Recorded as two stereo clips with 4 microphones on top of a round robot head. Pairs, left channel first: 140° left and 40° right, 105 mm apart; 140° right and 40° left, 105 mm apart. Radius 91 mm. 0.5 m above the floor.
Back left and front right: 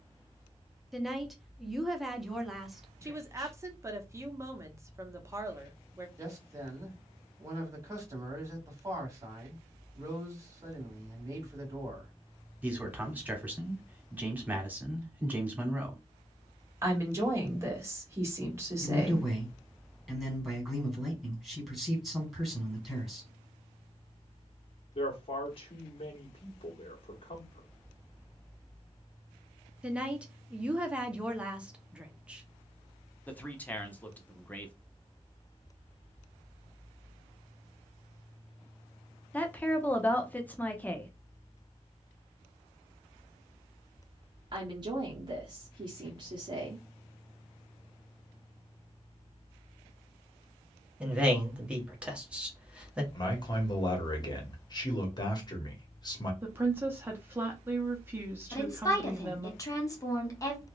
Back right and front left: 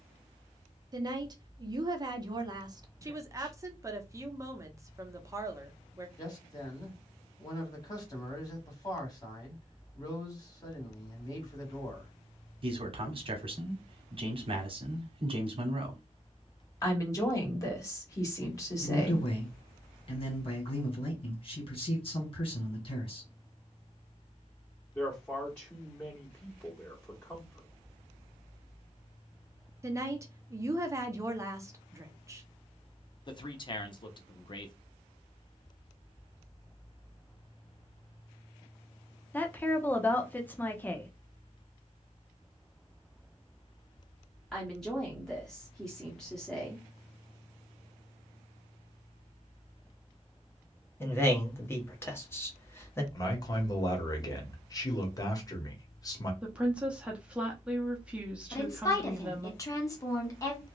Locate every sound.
0.9 s a woman speaking: 50° left, 0.9 m
3.0 s a woman speaking: 5° left, 0.9 m
6.2 s a man speaking: 95° right, 1.8 m
12.6 s a man speaking: 35° left, 1.3 m
16.8 s a woman speaking: 95° right, 1.8 m
18.8 s a man speaking: 125° right, 2 m
24.9 s a man speaking: 140° left, 1.2 m
29.8 s a woman speaking: 30° left, 0.9 m
33.3 s a man speaking: 150° right, 0.9 m
39.3 s a woman speaking: straight behind, 0.7 m
44.5 s a woman speaking: 60° right, 1.0 m
51.0 s a man speaking: 105° right, 1.3 m
53.1 s a man speaking: 175° left, 1.3 m
56.4 s a woman speaking: 20° right, 0.9 m
58.5 s a woman speaking: straight behind, 1.3 m